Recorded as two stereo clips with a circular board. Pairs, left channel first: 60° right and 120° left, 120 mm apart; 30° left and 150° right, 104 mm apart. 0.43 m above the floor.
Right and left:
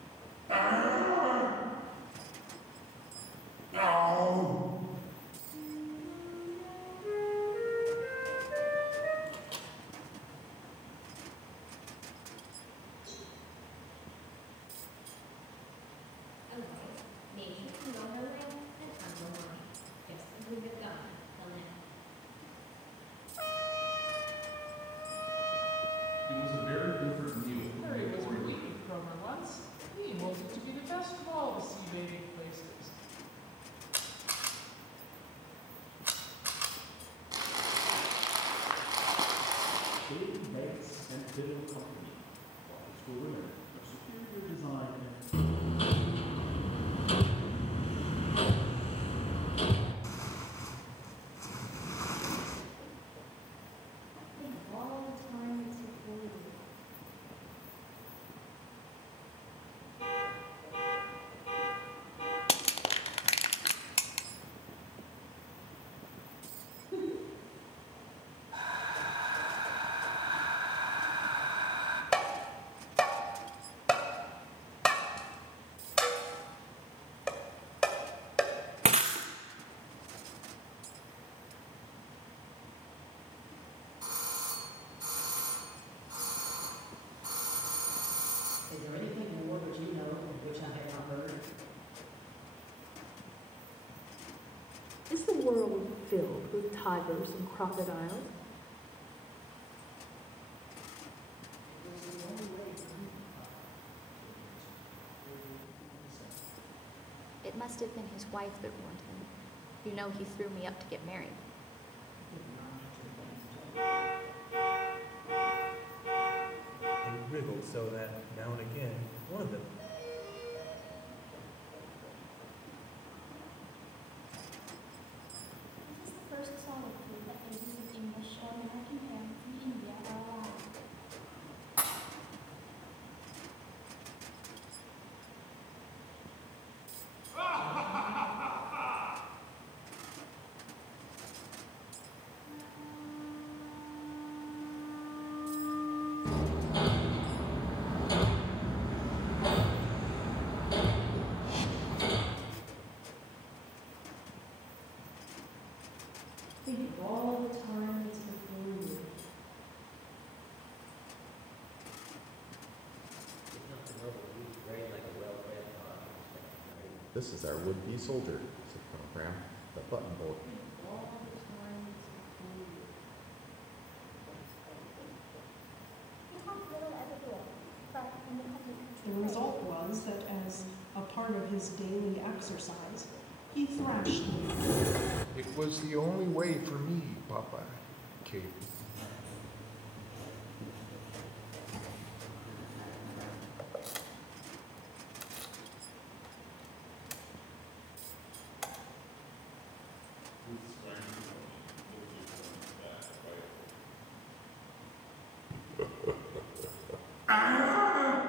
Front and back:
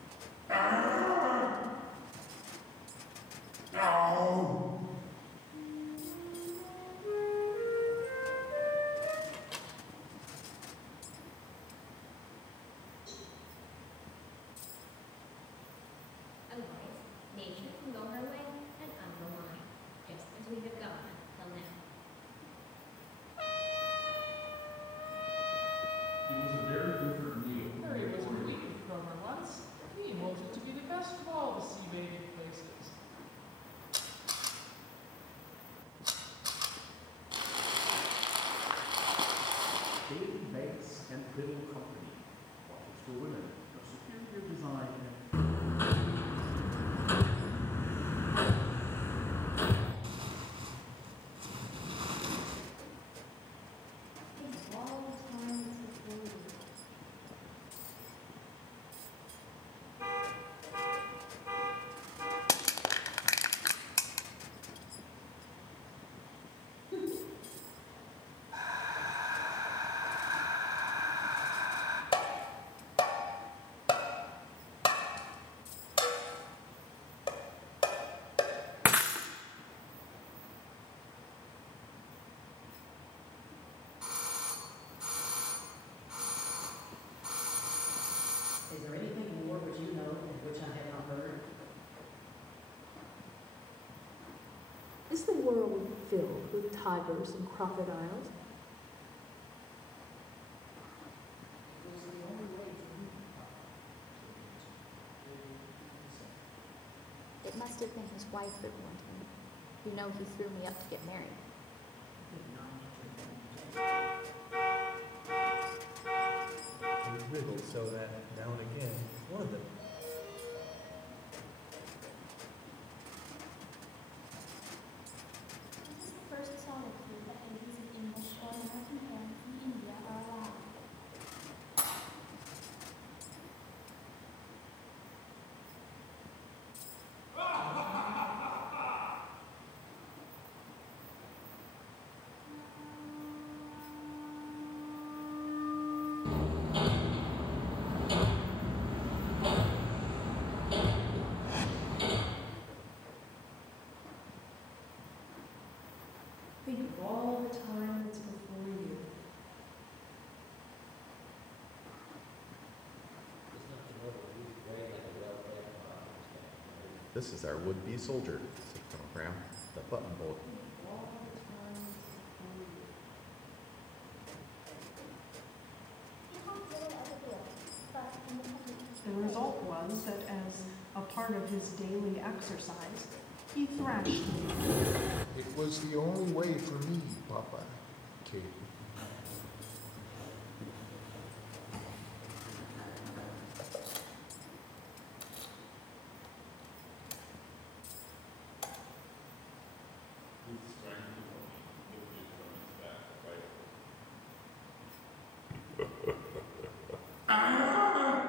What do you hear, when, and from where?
0.5 s a shout: 150° left, 6 m
5.5 s a flute: 30° left, 3.5 m
9.3 s a microwave: 125° left, 1.7 m
13.1 s a cowbell: 70° left, 9.5 m
16.5 s a woman speaking: 110° left, 8.5 m
23.4 s a trumpet: 5° left, 0.7 m
26.3 s a man speaking: 30° left, 3.5 m
27.8 s a woman speaking: 110° right, 3 m
33.9 s a camera shutter: 175° right, 1.7 m
37.3 s crumpling: 175° left, 1.9 m
40.1 s a woman speaking: 75° right, 3.5 m
45.3 s hammering: 35° right, 1.1 m
50.0 s tearing paper: 125° right, 1.4 m
54.4 s a woman speaking: 55° left, 7 m
60.0 s an alarm: 85° right, 4 m
62.5 s crushing: 25° right, 0.6 m
66.9 s a giggle: 5° left, 8.5 m
68.5 s breathing: 165° left, 1.6 m
72.1 s tapping: 20° left, 1.8 m
78.8 s breaking glass: 140° left, 1.5 m
84.0 s a doorbell: 135° left, 2 m
88.7 s a man speaking: 95° left, 8.5 m
95.1 s a woman speaking: 125° right, 1.6 m
101.7 s a man speaking: 5° right, 7 m
107.4 s a woman speaking: 25° left, 1.0 m
112.2 s a man speaking: 135° left, 6.5 m
113.7 s an alarm: 115° left, 7 m
117.0 s a man speaking: 120° right, 1.8 m
119.8 s a doorbell: 15° left, 8.5 m
125.9 s a woman speaking: 80° left, 2.5 m
131.8 s a pop: 165° right, 4.5 m
137.3 s laughter: 40° left, 5 m
142.4 s a flute: 175° right, 6 m
146.2 s hammering: 115° right, 3.5 m
151.4 s a whoosh: 35° right, 1.5 m
156.7 s a woman speaking: 120° left, 8 m
163.5 s a man speaking: 165° right, 6 m
167.2 s a man speaking: 115° left, 1.0 m
170.4 s a woman speaking: 45° left, 7.5 m
176.3 s a woman speaking: 5° left, 2.5 m
179.1 s a woman speaking: 45° right, 2.5 m
183.8 s a sliding door: 105° right, 0.6 m
185.3 s a man speaking: 45° left, 1.2 m
188.6 s writing: 110° left, 5 m
193.6 s keys jangling: 35° left, 1.6 m
200.4 s a man speaking: 45° right, 7.5 m
205.5 s laughter: 95° left, 1.2 m
207.3 s a shout: straight behind, 4 m